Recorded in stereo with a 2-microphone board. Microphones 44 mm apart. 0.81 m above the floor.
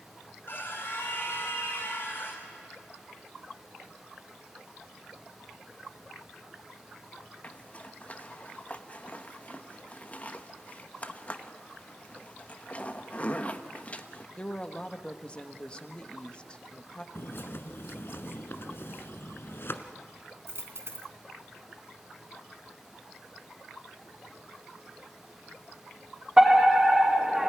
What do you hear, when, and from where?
0.5 s a scream: 55° left (ahead or behind), 5 m
7.4 s a zipper: 35° left (ahead or behind), 1.0 m
14.4 s a woman speaking: 25° left (ahead or behind), 1.2 m
17.1 s a bird: 60° left (ahead or behind), 1.4 m
20.5 s a dropped coin: 75° right (ahead or behind), 2.5 m
26.4 s a fire alarm: 10° right (ahead or behind), 3.5 m